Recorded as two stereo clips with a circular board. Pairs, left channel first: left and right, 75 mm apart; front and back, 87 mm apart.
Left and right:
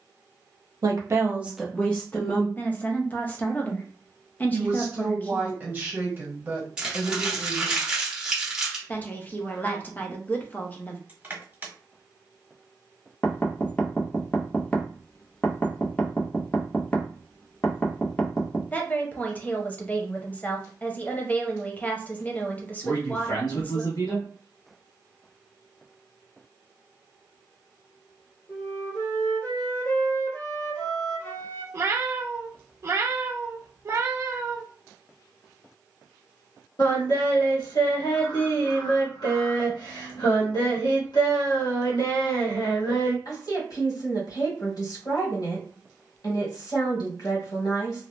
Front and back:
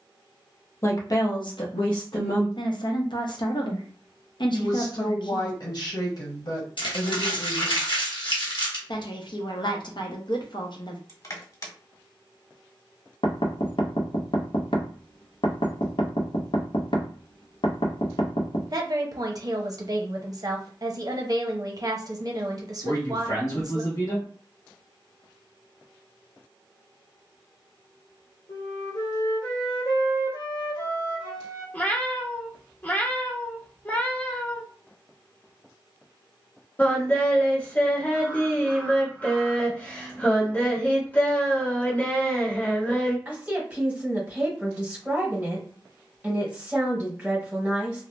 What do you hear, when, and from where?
0.8 s a woman speaking: 55° right, 0.7 m; by 2.5 s 45° left, 0.9 m
2.6 s a woman speaking: 25° left, 0.7 m
4.5 s a woman speaking: 30° right, 1.2 m
6.8 s crumpling: 10° right, 0.9 m
8.9 s a woman speaking: 25° left, 0.6 m
11.1 s crushing: 30° right, 1.4 m
13.2 s knocking: 20° left, 0.6 m
18.7 s a woman speaking: 150° left, 0.7 m
22.8 s a man speaking: 55° left, 1.1 m
28.5 s a flute: 25° left, 1.2 m
31.7 s a cat meowing: 65° right, 0.6 m
36.8 s singing: 70° left, 1.2 m
43.2 s a woman speaking: 110° left, 1.4 m